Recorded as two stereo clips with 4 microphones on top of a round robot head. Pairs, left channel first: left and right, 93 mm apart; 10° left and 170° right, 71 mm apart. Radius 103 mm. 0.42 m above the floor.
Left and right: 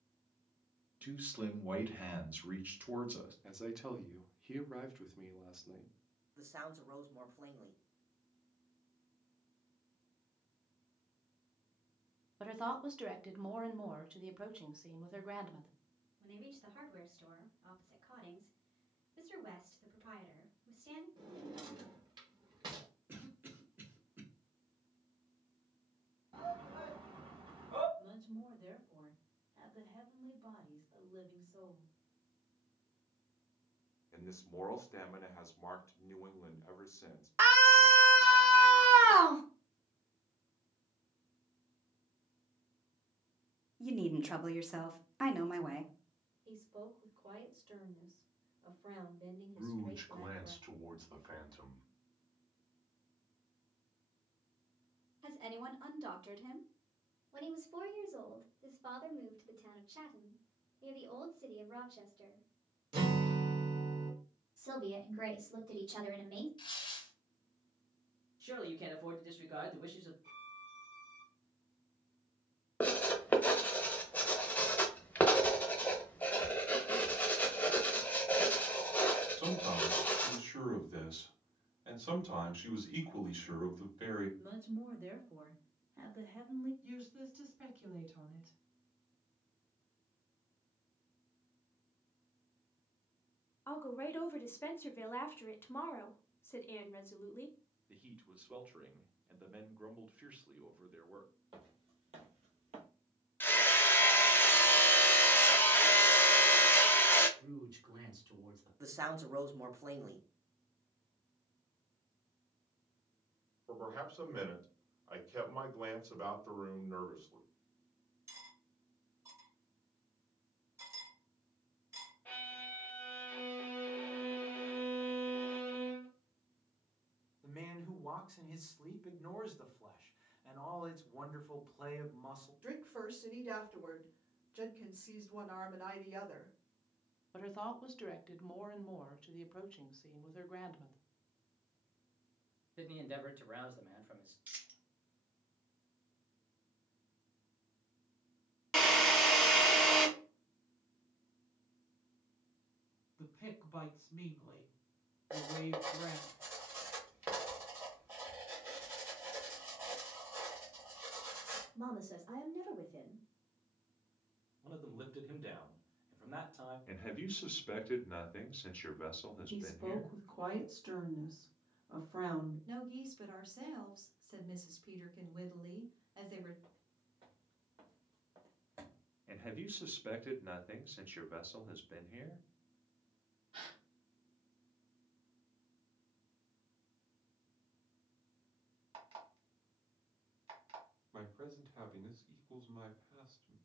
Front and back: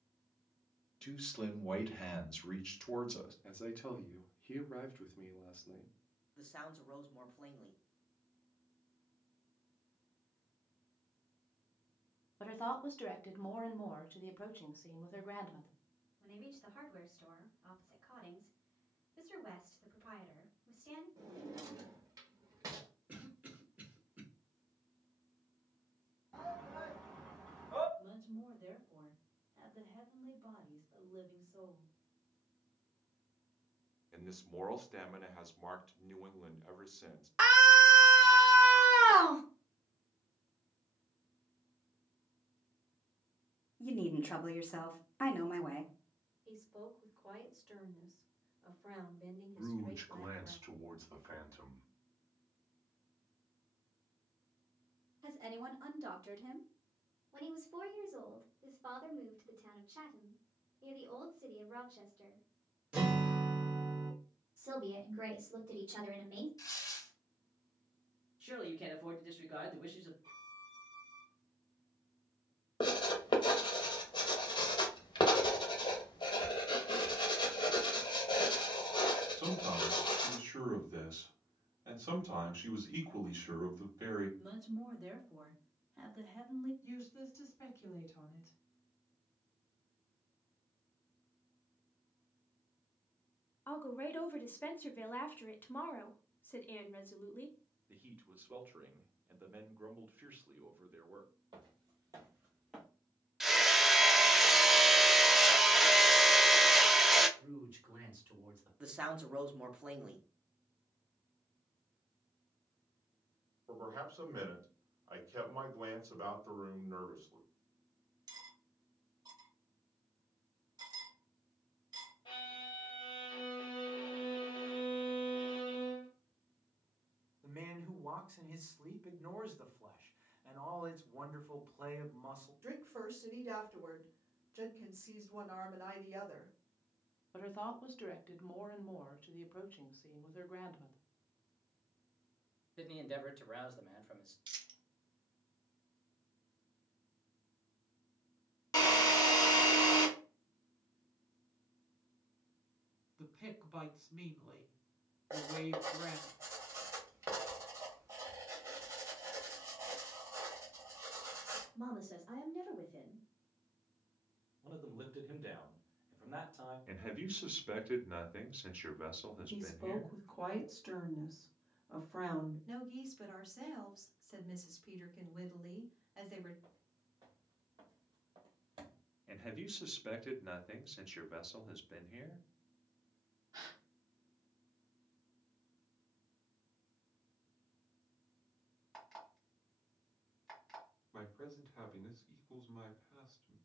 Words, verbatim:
Two slim white hands reach towards us. As I tell you, he arrived with me last night. The sounds arose more plainly. But her thought was directed more and more to the approaching scene with her grandmother. When they reached the hardware store opposite Codding's, Mister West, the proprietor, was standing... Much more, therefore, have the heavenly bodies a living soul. And this moral stamina has marked New England ever since. Ah! You needn't trouble yourself. I know my way. He spoke with quiet sternness, a frown bending his Rouge straight glanced brow. Towards the phantom. Has anyone undoctored him? When he was four years old, his father moved to the town of Chatham, near the old city of Rochester. Sylvia and Grace looked at each other in amazement. Surely you can't afford to disregard the wishes of... Sometimes she was sure of this, and sometimes she was equally sure of the very... Much more, therefore, have the heavenly... Useless to speculate on it. I'll go right over to Spencerville after it tomorrow, said Anne resolutely. The heat was sweltering, and the men grumbled fiercely over their work. Rouge glanced towards the... The sounds arose more plainly. For perhaps a minute, I kept my glance about the room nervously. The man who walks in his sleep ignores the flesh and all its wonderful play of muscle. Drink first and eat afterward. Judkins seized one arm and I the other. But her thought was directed more and more to the approaching scene with her grandmother. Sidney endeavored to rouse the man from his... The pick bites meanly. The wave breath. Mama says I am never with him. One of them lifted him down, and from that time... And have you suspected nothing since your vessel has he been here? He spoke with quiet sternness, a frown. No geese but ourselves, said Missus Peterkin wittily, as they were... And have you suspected nothing since your vessel has been here? My present happiness equals my past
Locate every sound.
1.0 s a man speaking: 50° right, 1.0 m
3.4 s a man speaking: 15° right, 0.8 m
6.4 s a man speaking: 55° right, 1.0 m
12.4 s a woman speaking: 20° right, 0.8 m
16.2 s a woman speaking: 90° right, 2.5 m
21.2 s a drawer: 130° right, 1.1 m
23.1 s a cough: 130° right, 1.2 m
26.3 s a shout: 70° right, 1.7 m
28.0 s a woman speaking: 130° right, 1.9 m
34.1 s a man speaking: 95° left, 0.8 m
37.4 s a scream: 110° right, 1.4 m
43.8 s a woman speaking: 15° right, 0.9 m
46.5 s a woman speaking: 90° right, 1.7 m
49.6 s a man speaking: 125° right, 1.8 m
55.2 s a woman speaking: 130° right, 1.8 m
57.3 s a woman speaking: 115° right, 1.5 m
62.9 s a guitar: 100° right, 2 m
64.6 s a woman speaking: 110° right, 1.4 m
66.6 s tearing paper: 50° left, 0.5 m
68.4 s a man speaking: 100° right, 1.2 m
70.2 s a violin: 140° right, 1.4 m
72.8 s writing: 15° left, 0.6 m
79.4 s a man speaking: 120° right, 2.5 m
84.4 s a woman speaking: 85° right, 1.4 m
86.8 s a woman speaking: 20° right, 1.8 m
93.7 s a woman speaking: 45° left, 0.8 m
97.9 s a man speaking: 150° right, 1.0 m
101.5 s footsteps: 135° right, 1.1 m; by 102.8 s 75° right, 0.8 m
103.4 s hammering: 110° left, 0.6 m
107.4 s a man speaking: 115° right, 1.9 m
108.8 s a man speaking: 105° right, 0.9 m
113.7 s a man speaking: 135° right, 1.6 m
118.3 s cutlery clinking: 150° right, 1.0 m
122.2 s a violin: 15° left, 0.7 m
127.4 s a man speaking: 160° right, 1.1 m
132.6 s a woman speaking: 155° right, 1.1 m
137.3 s a woman speaking: 25° left, 0.7 m
142.8 s a man speaking: 55° right, 1.0 m
144.5 s a dropped coin: 165° right, 0.5 m
148.7 s a drill: straight ahead, 1.2 m
153.2 s a man speaking: 115° left, 1.5 m
155.3 s writing: 145° right, 1.3 m
161.8 s a woman speaking: 85° right, 1.4 m
164.6 s a man speaking: 140° right, 0.9 m
166.9 s a man speaking: 145° left, 0.8 m
169.5 s a woman speaking: 80° right, 1.4 m
172.7 s a woman speaking: 85° right, 1.5 m
176.6 s footsteps: 125° right, 1.7 m; by 179.0 s 170° right, 0.7 m
179.3 s a man speaking: 100° right, 0.7 m
183.5 s a gasp: 120° right, 0.9 m
188.9 s an alarm clock: 75° right, 1.7 m
191.1 s a man speaking: 75° right, 1.9 m